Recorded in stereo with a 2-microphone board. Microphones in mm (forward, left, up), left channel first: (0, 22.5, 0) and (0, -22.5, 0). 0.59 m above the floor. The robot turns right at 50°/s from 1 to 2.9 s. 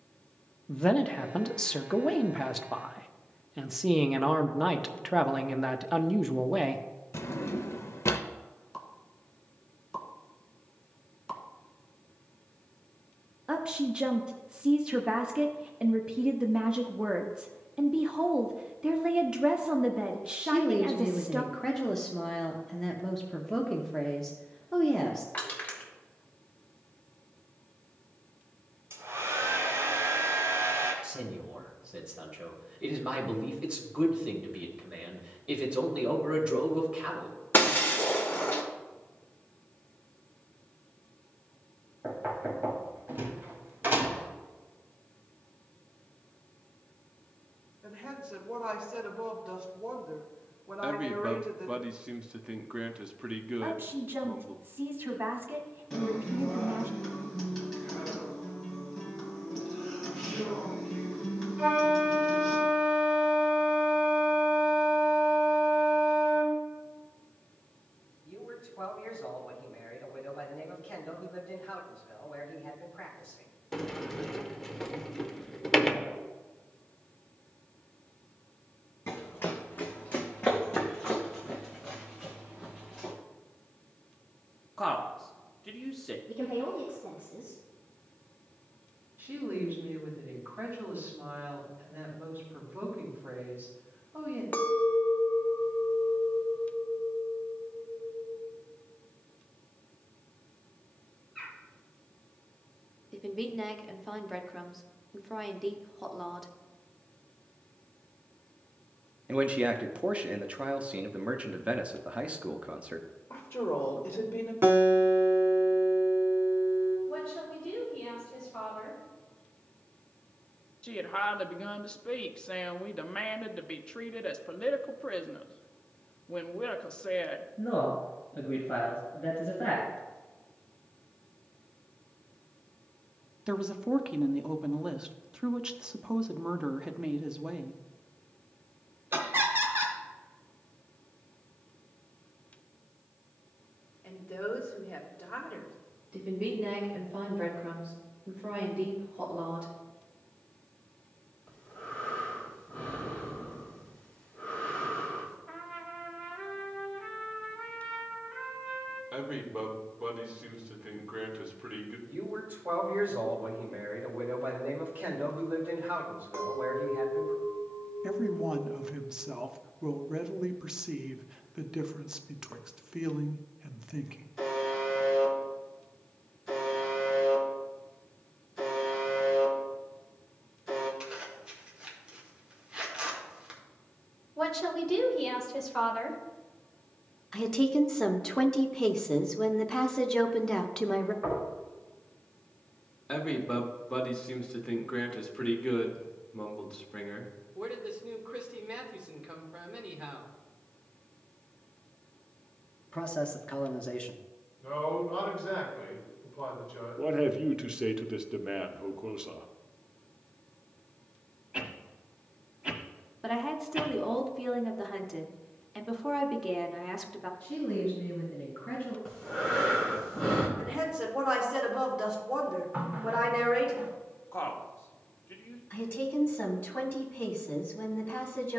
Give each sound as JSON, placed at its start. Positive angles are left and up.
{"t": 0.7, "sound": "a man speaking", "side_deg": 20, "distance_m": 0.6}
{"t": 7.1, "sound": "a drawer", "side_deg": 75, "distance_m": 0.5}
{"t": 8.7, "sound": "a pop", "side_deg": 10, "distance_m": 1.5}
{"t": 13.5, "sound": "a woman speaking", "side_deg": -20, "distance_m": 0.6}
{"t": 20.4, "sound": "a woman speaking", "side_deg": 5, "distance_m": 0.8}
{"t": 25.3, "sound": "crushing", "side_deg": 35, "distance_m": 2.0}
{"t": 28.9, "sound": "a hair dryer", "side_deg": -65, "distance_m": 1.9}
{"t": 31.0, "sound": "a man speaking", "side_deg": -20, "distance_m": 2.0}
{"t": 37.5, "sound": "breaking glass", "side_deg": 45, "distance_m": 1.2}
{"t": 42.0, "sound": "knocking", "side_deg": -45, "distance_m": 2.0}
{"t": 47.8, "sound": "a woman speaking", "side_deg": -20, "distance_m": 2.0}
{"t": 50.8, "sound": "a man speaking", "side_deg": -20, "distance_m": 0.6}
{"t": 53.6, "sound": "a woman speaking", "side_deg": -55, "distance_m": 1.4}
{"t": 55.9, "sound": "a guitar", "side_deg": 5, "distance_m": 2.5}
{"t": 61.6, "sound": "a flute", "side_deg": -20, "distance_m": 2.0}
{"t": 68.2, "sound": "a man speaking", "side_deg": 25, "distance_m": 3.0}
{"t": 73.7, "sound": "a sliding door", "side_deg": 5, "distance_m": 0.8}
{"t": 79.1, "sound": "running footsteps", "side_deg": 65, "distance_m": 1.5}
{"t": 84.8, "sound": "a man speaking", "side_deg": 0, "distance_m": 0.7}
{"t": 86.3, "sound": "a woman speaking", "side_deg": -30, "distance_m": 3.0}
{"t": 89.2, "sound": "a woman speaking", "side_deg": -50, "distance_m": 3.0}
{"t": 94.5, "sound": "a clink", "side_deg": 35, "distance_m": 0.6}
{"t": 101.3, "sound": "a bird", "side_deg": 5, "distance_m": 2.5}
{"t": 103.1, "sound": "a woman speaking", "side_deg": -5, "distance_m": 0.8}
{"t": 109.3, "sound": "a man speaking", "side_deg": -30, "distance_m": 0.7}
{"t": 113.3, "sound": "a woman speaking", "side_deg": 50, "distance_m": 1.4}
{"t": 114.6, "sound": "a guitar", "side_deg": -60, "distance_m": 2.0}
{"t": 117.1, "sound": "a woman speaking", "side_deg": 20, "distance_m": 2.5}
{"t": 120.8, "sound": "a woman speaking", "side_deg": 15, "distance_m": 0.6}
{"t": 127.6, "sound": "a man speaking", "side_deg": 40, "distance_m": 3.0}
{"t": 133.5, "sound": "a woman speaking", "side_deg": -20, "distance_m": 0.6}
{"t": 139.1, "sound": "laughter", "side_deg": -55, "distance_m": 1.5}
{"t": 144.0, "sound": "a woman speaking", "side_deg": 40, "distance_m": 1.6}
{"t": 146.1, "sound": "a woman speaking", "side_deg": -25, "distance_m": 2.0}
{"t": 151.5, "sound": "breathing", "side_deg": 30, "distance_m": 1.9}
{"t": 155.5, "sound": "a trumpet", "side_deg": 0, "distance_m": 1.3}
{"t": 159.1, "sound": "a man speaking", "side_deg": -25, "distance_m": 1.6}
{"t": 162.1, "sound": "a man speaking", "side_deg": -40, "distance_m": 2.5}
{"t": 166.3, "sound": "a clink", "side_deg": -70, "distance_m": 1.3}
{"t": 168.0, "sound": "a man speaking", "side_deg": -15, "distance_m": 0.6}
{"t": 174.4, "sound": "a buzzer", "side_deg": 5, "distance_m": 3.0}
{"t": 181.0, "sound": "a zipper", "side_deg": -20, "distance_m": 1.7}
{"t": 184.4, "sound": "a woman speaking", "side_deg": 5, "distance_m": 1.8}
{"t": 187.3, "sound": "a woman speaking", "side_deg": 10, "distance_m": 0.7}
{"t": 191.2, "sound": "knocking", "side_deg": -60, "distance_m": 3.0}
{"t": 193.1, "sound": "a man speaking", "side_deg": 20, "distance_m": 1.1}
{"t": 197.6, "sound": "a man speaking", "side_deg": -25, "distance_m": 1.5}
{"t": 202.9, "sound": "a man speaking", "side_deg": 25, "distance_m": 0.7}
{"t": 204.6, "sound": "a man speaking", "side_deg": 20, "distance_m": 2.0}
{"t": 207.0, "sound": "a man speaking", "side_deg": -20, "distance_m": 0.7}
{"t": 211.5, "sound": "a whoosh", "side_deg": -25, "distance_m": 1.1}
{"t": 213.2, "sound": "a woman speaking", "side_deg": -5, "distance_m": 0.9}
{"t": 217.4, "sound": "a woman speaking", "side_deg": 35, "distance_m": 3.5}
{"t": 219.1, "sound": "breathing", "side_deg": 10, "distance_m": 2.5}
{"t": 220.6, "sound": "a woman speaking", "side_deg": -20, "distance_m": 1.7}
{"t": 222.7, "sound": "a running tap", "side_deg": -35, "distance_m": 0.8}
{"t": 224.3, "sound": "a man speaking", "side_deg": 60, "distance_m": 1.2}
{"t": 225.7, "sound": "a woman speaking", "side_deg": 45, "distance_m": 2.0}